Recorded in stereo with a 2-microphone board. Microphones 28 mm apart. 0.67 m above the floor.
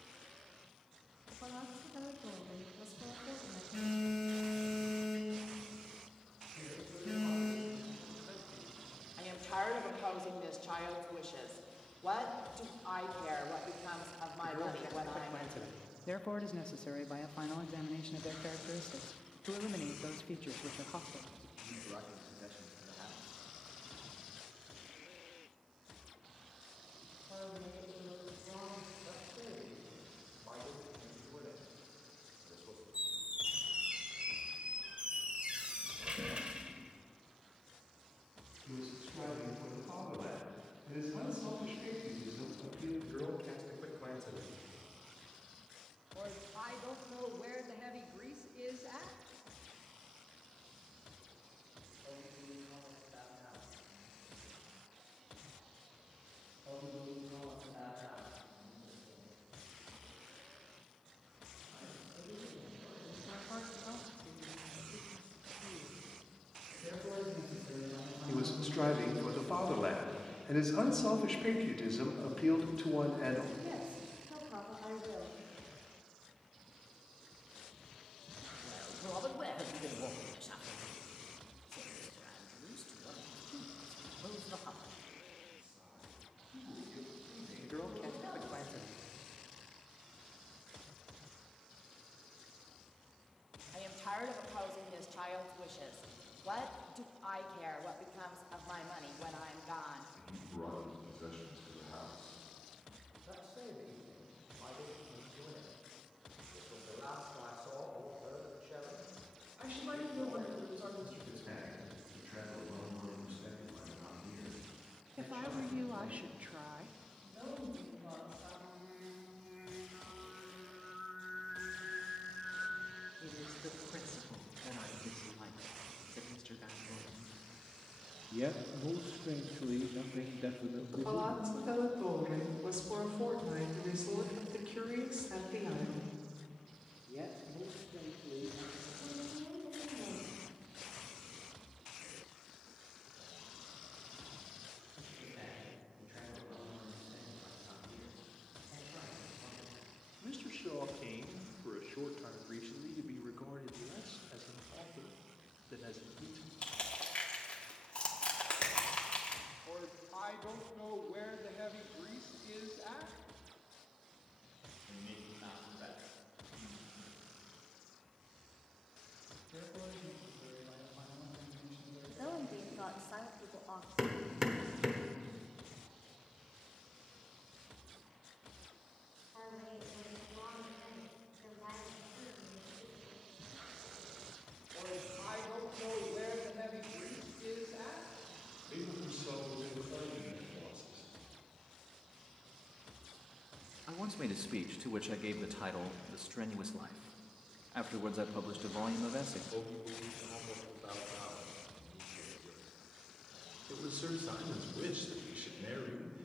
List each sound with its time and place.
1.3 s a woman speaking: 10° right (ahead or behind), 1.1 m
3.7 s a phone buzzing: 5° left (ahead or behind), 2.5 m
6.5 s a man speaking: 20° right (ahead or behind), 3 m
9.2 s a woman speaking: 20° left (ahead or behind), 1.4 m
14.4 s a man speaking: 50° left (ahead or behind), 1.2 m
16.1 s a man speaking: 40° left (ahead or behind), 0.6 m
21.6 s a man speaking: 40° right (ahead or behind), 1.4 m
27.3 s a woman speaking: 65° right (ahead or behind), 3.5 m
29.0 s a man speaking: 35° right (ahead or behind), 3 m
32.9 s a squeak: 45° right (ahead or behind), 0.8 m
38.7 s a man speaking: 40° right (ahead or behind), 5 m
43.0 s a man speaking: 10° left (ahead or behind), 3.5 m
46.1 s a woman speaking: 30° right (ahead or behind), 0.9 m
52.0 s a man speaking: 55° right (ahead or behind), 3.5 m
56.6 s a man speaking: 65° right (ahead or behind), 4 m
61.7 s a man speaking: 55° right (ahead or behind), 3 m
63.3 s a woman speaking: 60° left (ahead or behind), 1.6 m
66.8 s a man speaking: 80° right, 6 m
68.3 s a man speaking: 20° left (ahead or behind), 1.6 m
73.5 s a woman speaking: 65° right (ahead or behind), 1.6 m
78.6 s a man speaking: 20° left (ahead or behind), 1.2 m
85.5 s a man speaking: 45° right (ahead or behind), 5 m
87.6 s a man speaking: 50° left (ahead or behind), 0.9 m
93.7 s a woman speaking: 5° left (ahead or behind), 0.9 m
100.2 s a man speaking: 5° left (ahead or behind), 2.5 m
103.2 s a man speaking: 40° right (ahead or behind), 1.8 m
109.6 s a woman speaking: 75° right (ahead or behind), 4 m
111.0 s a man speaking: 80° right, 5.5 m
115.2 s a woman speaking: 50° right (ahead or behind), 0.7 m
117.2 s a woman speaking: 45° right (ahead or behind), 5 m
118.6 s singing: 5° right (ahead or behind), 1.1 m
123.2 s a woman speaking: 30° left (ahead or behind), 1.2 m
128.3 s a man speaking: 30° right (ahead or behind), 0.7 m
130.9 s a woman speaking: 40° right (ahead or behind), 2 m
137.1 s a man speaking: 30° right (ahead or behind), 1.3 m
139.0 s a woman speaking: 50° right (ahead or behind), 2 m
144.9 s a man speaking: 70° right (ahead or behind), 5 m
150.2 s a man speaking: 20° left (ahead or behind), 1.0 m
156.6 s crushing: 45° left (ahead or behind), 1.6 m
159.7 s a woman speaking: 40° left (ahead or behind), 1.0 m
164.9 s a man speaking: 75° right (ahead or behind), 3.5 m
169.5 s a man speaking: 25° right (ahead or behind), 3 m
172.1 s a woman speaking: 20° left (ahead or behind), 1.1 m
174.0 s hammering: 20° right (ahead or behind), 1.2 m
179.3 s a woman speaking: 5° left (ahead or behind), 4.5 m
184.7 s a woman speaking: 5° left (ahead or behind), 1.7 m
188.7 s a man speaking: 45° right (ahead or behind), 3.5 m
193.9 s a man speaking: 30° right (ahead or behind), 0.6 m
199.5 s a man speaking: 10° right (ahead or behind), 1.5 m
203.7 s a man speaking: 60° right (ahead or behind), 1.6 m